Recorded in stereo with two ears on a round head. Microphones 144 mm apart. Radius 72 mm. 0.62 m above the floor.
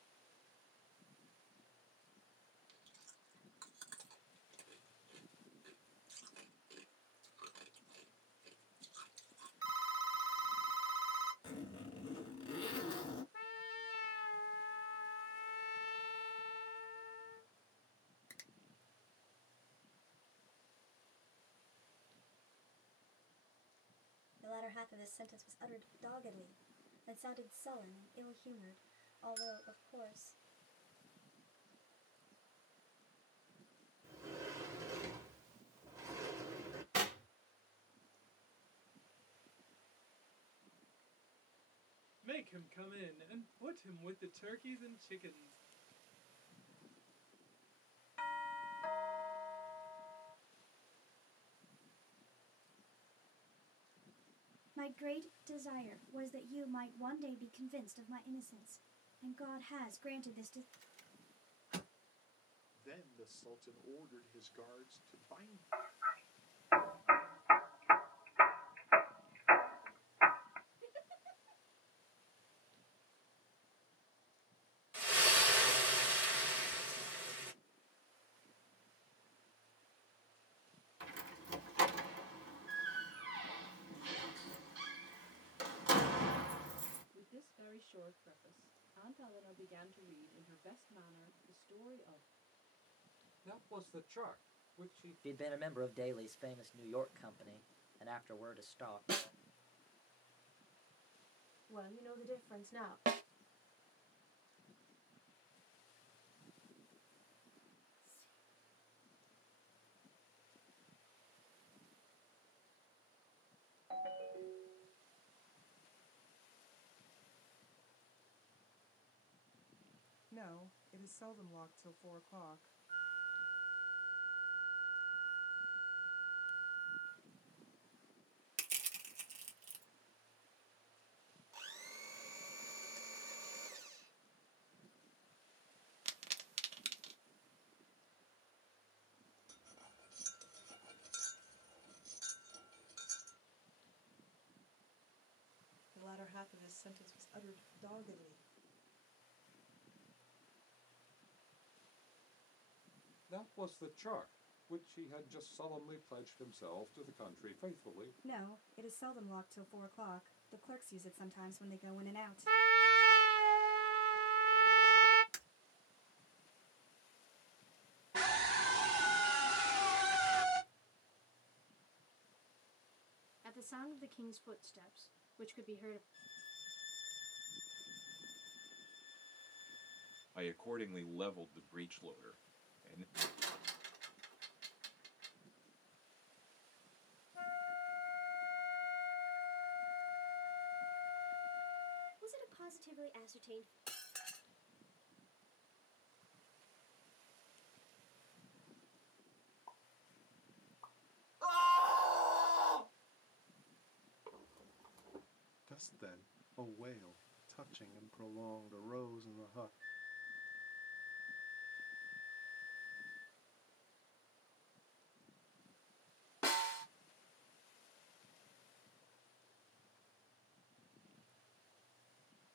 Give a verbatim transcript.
The latter half of this sentence was uttered doggedly, and sounded sullen and ill-humored, although, of course, make him come in and put him with the turkeys and chickens. My great desire was that you might one day be convinced of my innocence, and God has granted this to... Then the Sultan ordered his guards to bind... Very short preface, Aunt Eleanor began to read in her best manner the story of... That was the truck, which she... She'd been a member of Daly's famous New York company, and afterward a stock. Well, you know the difference now. No, it is seldom locked till four o'clock. The latter half of this sentence was uttered doggedly. That was the truck, which he had just solemnly pledged himself to the country faithfully. No, it is seldom locked till four o'clock. The clerks use it sometimes when they go in and out. At the sound of the king's footsteps, which could be heard... I accordingly leveled the breech loader. And was it a positively ascertained... Oh! Just then, a wail, touching and prolonged, arose in the hut.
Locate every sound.
2.7 s chewing: 75° right (ahead or behind), 1.1 m
9.6 s a phone ringing: 25° right (ahead or behind), 0.6 m
11.4 s a zipper: 30° left (ahead or behind), 0.9 m
13.3 s a trumpet: 65° left (ahead or behind), 0.6 m
18.3 s a finger snap: 15° left (ahead or behind), 0.5 m
24.4 s a woman speaking: 60° right (ahead or behind), 1.5 m
29.4 s a bell: 30° right (ahead or behind), 1.2 m
34.0 s a sliding door: 15° right (ahead or behind), 0.5 m
36.9 s knocking: 45° right (ahead or behind), 1.5 m
42.2 s a woman speaking: 50° right (ahead or behind), 1.1 m
48.2 s a doorbell: 15° left (ahead or behind), 1.2 m
54.8 s a woman speaking: 45° right (ahead or behind), 0.9 m
60.7 s a rattle: 50° right (ahead or behind), 1.1 m
62.8 s a man speaking: centre (ahead or behind), 1.0 m
65.7 s hammering: 5° right (ahead or behind), 1.2 m
70.8 s a giggle: 45° right (ahead or behind), 0.8 m
74.9 s a splash: 10° right (ahead or behind), 1.2 m
81.0 s a door slam: 75° right (ahead or behind), 1.4 m
87.1 s a woman speaking: 50° right (ahead or behind), 0.9 m
93.4 s a man speaking: 30° right (ahead or behind), 1.2 m
95.2 s a man speaking: centre (ahead or behind), 0.5 m
99.1 s a snare drum: 55° right (ahead or behind), 2 m
101.7 s a woman speaking: 10° left (ahead or behind), 1.3 m
103.1 s a snare drum: 50° right (ahead or behind), 0.7 m
108.0 s whispering: 15° left (ahead or behind), 0.9 m
113.9 s a ringtone: 25° right (ahead or behind), 1.2 m
120.3 s a woman speaking: 15° left (ahead or behind), 0.6 m
122.9 s a flute: 50° right (ahead or behind), 1.7 m
128.6 s crushing: 45° right (ahead or behind), 0.9 m
131.5 s a blender: 20° right (ahead or behind), 0.6 m
136.1 s a pop: 40° right (ahead or behind), 0.6 m
139.5 s cutlery clinking: 20° right (ahead or behind), 0.8 m
145.9 s a woman speaking: 40° right (ahead or behind), 1.2 m
153.3 s a man speaking: 25° left (ahead or behind), 0.7 m
158.2 s a woman speaking: 25° left (ahead or behind), 0.8 m
162.5 s a trumpet: 55° right (ahead or behind), 0.6 m
165.3 s breaking glass: 60° right (ahead or behind), 1.4 m
168.1 s a scream: 60° right (ahead or behind), 1.7 m
173.4 s a woman speaking: 5° right (ahead or behind), 1.4 m
176.1 s a violin: 35° left (ahead or behind), 0.5 m
180.3 s a man speaking: 5° right (ahead or behind), 0.6 m
183.1 s a rattle: 70° right (ahead or behind), 0.9 m
187.3 s a flute: 65° left (ahead or behind), 0.9 m
192.2 s a woman speaking: 40° right (ahead or behind), 0.9 m
193.9 s dishes clattering: 5° left (ahead or behind), 0.9 m
199.7 s a pop: 30° left (ahead or behind), 0.7 m
201.4 s a scream: 5° right (ahead or behind), 1.2 m
204.3 s breathing: 25° right (ahead or behind), 0.6 m
205.7 s a man speaking: 10° left (ahead or behind), 0.5 m
209.8 s a flute: 55° right (ahead or behind), 0.8 m
216.4 s a snare drum: 15° left (ahead or behind), 1.2 m